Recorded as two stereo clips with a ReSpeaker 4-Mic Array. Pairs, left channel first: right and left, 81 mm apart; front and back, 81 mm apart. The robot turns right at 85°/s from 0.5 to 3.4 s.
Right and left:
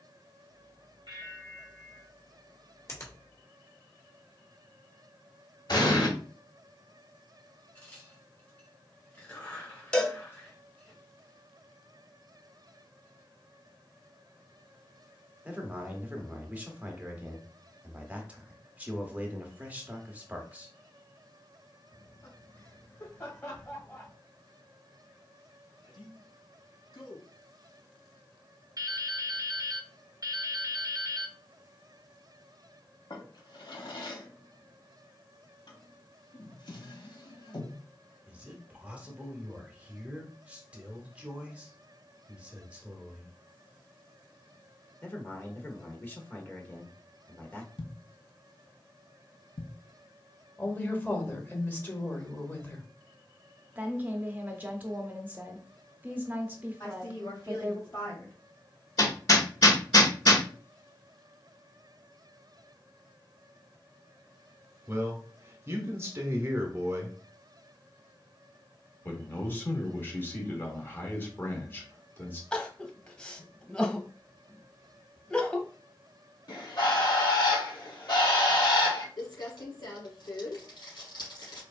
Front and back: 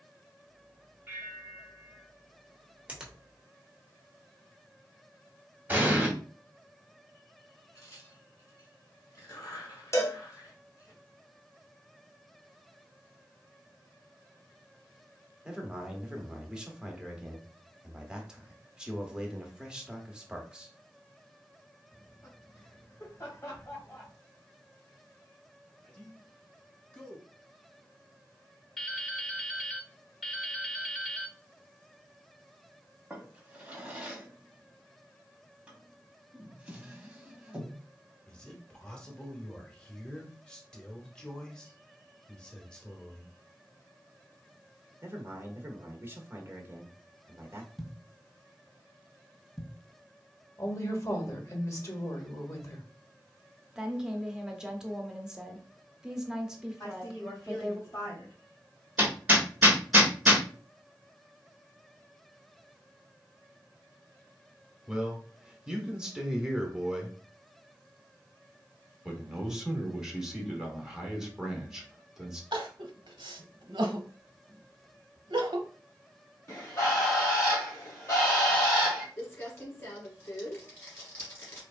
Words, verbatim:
Never mind, never mind. We shall find her again, and by that time, she will have laid in a fresh stock of sparks. Ready? Go! Is it possible you are here still, Joyce? He said slowly. Never mind, never mind. We shall find her again, and by that... Only her father and Mister Lorry were with her. Then came to him a gentlewoman and said, "These knights be fled." I see you are feeling inspired. Well, you can stay here, boy. But no sooner was she seated on the highest branch than... No. No. Disgusting sound of food?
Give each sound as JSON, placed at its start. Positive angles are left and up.
{"t": 1.1, "sound": "a bell", "azimuth_deg": 115, "distance_m": 1.3}
{"t": 2.9, "sound": "a finger snap", "azimuth_deg": -115, "distance_m": 1.2}
{"t": 5.7, "sound": "an explosion", "azimuth_deg": -110, "distance_m": 1.5}
{"t": 7.8, "sound": "a crack", "azimuth_deg": -30, "distance_m": 2.0}
{"t": 9.9, "sound": "a cowbell", "azimuth_deg": -15, "distance_m": 0.7}
{"t": 15.4, "sound": "a man speaking", "azimuth_deg": 120, "distance_m": 0.8}
{"t": 21.9, "sound": "laughter", "azimuth_deg": -50, "distance_m": 2.5}
{"t": 25.8, "sound": "a man speaking", "azimuth_deg": -70, "distance_m": 3.0}
{"t": 28.8, "sound": "dripping", "azimuth_deg": 80, "distance_m": 0.5}
{"t": 33.1, "sound": "a drawer", "azimuth_deg": -105, "distance_m": 1.1}
{"t": 38.3, "sound": "a man speaking", "azimuth_deg": 60, "distance_m": 1.1}
{"t": 45.0, "sound": "a man speaking", "azimuth_deg": -140, "distance_m": 1.0}
{"t": 47.8, "sound": "a thud", "azimuth_deg": -90, "distance_m": 0.7}
{"t": 50.6, "sound": "a woman speaking", "azimuth_deg": -30, "distance_m": 1.3}
{"t": 53.8, "sound": "a woman speaking", "azimuth_deg": 110, "distance_m": 0.8}
{"t": 56.8, "sound": "a woman speaking", "azimuth_deg": -45, "distance_m": 2.5}
{"t": 59.0, "sound": "hammering", "azimuth_deg": -120, "distance_m": 1.0}
{"t": 64.9, "sound": "a man speaking", "azimuth_deg": 105, "distance_m": 1.0}
{"t": 69.0, "sound": "a man speaking", "azimuth_deg": -105, "distance_m": 1.3}
{"t": 72.5, "sound": "crying", "azimuth_deg": -170, "distance_m": 0.8}
{"t": 76.5, "sound": "a bird", "azimuth_deg": -55, "distance_m": 3.0}
{"t": 79.2, "sound": "crumpling", "azimuth_deg": -60, "distance_m": 2.5}